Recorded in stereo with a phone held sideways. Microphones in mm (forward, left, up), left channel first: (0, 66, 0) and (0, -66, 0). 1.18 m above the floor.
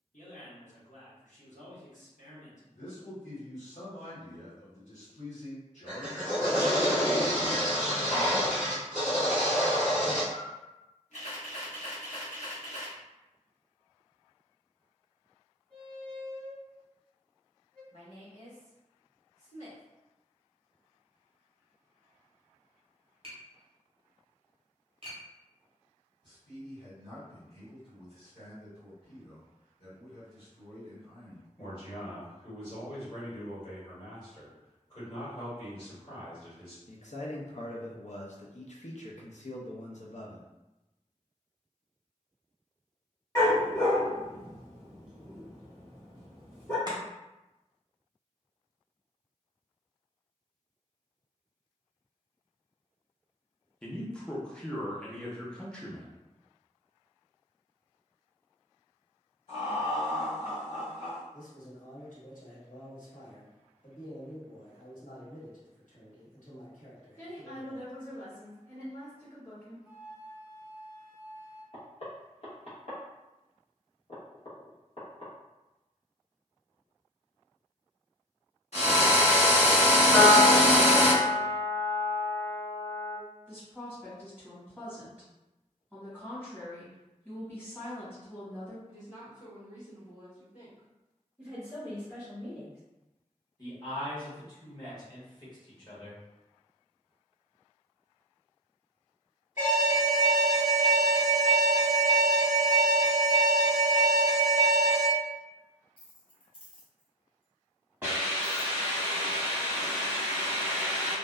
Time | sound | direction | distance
0.1 | a man speaking | 70° left (ahead or behind) | 1.1 m
2.7 | a man speaking | 65° left (ahead or behind) | 1.2 m
5.9 | a drill | 80° left | 1.9 m
10.3 | a camera shutter | 70° left (ahead or behind) | 1.1 m
15.7 | a squeak | 10° left (ahead or behind) | 1.2 m
17.9 | a woman speaking | 65° left (ahead or behind) | 1.2 m
23.2 | tapping | 45° right (ahead or behind) | 0.8 m
26.2 | a man speaking | 45° left (ahead or behind) | 1.6 m
31.6 | a man speaking | 45° left (ahead or behind) | 1.5 m
36.9 | a man speaking | 65° left (ahead or behind) | 0.5 m
43.4 | a dog barking | 30° left (ahead or behind) | 1.5 m
46.9 | chopping | 30° right (ahead or behind) | 0.6 m
53.8 | a man speaking | 5° left (ahead or behind) | 0.5 m
59.5 | laughter | 65° left (ahead or behind) | 1.3 m
61.3 | a man speaking | 80° left | 1.6 m
67.2 | a woman speaking | 20° left (ahead or behind) | 1.5 m
69.8 | a flute | 45° left (ahead or behind) | 1.3 m
71.7 | knocking | 50° left (ahead or behind) | 1.0 m
78.7 | a drill | 55° left (ahead or behind) | 1.2 m
80.1 | a piano | 15° left (ahead or behind) | 0.6 m
83.5 | a woman speaking | 15° left (ahead or behind) | 1.3 m
88.9 | a woman speaking | 70° left (ahead or behind) | 1.5 m
91.4 | a woman speaking | 10° left (ahead or behind) | 0.8 m
93.6 | a man speaking | 35° left (ahead or behind) | 1.2 m
99.6 | an alarm | 75° left (ahead or behind) | 1.1 m
106.0 | keys jangling | 40° left (ahead or behind) | 1.1 m
108.0 | a hiss | 15° right (ahead or behind) | 1.1 m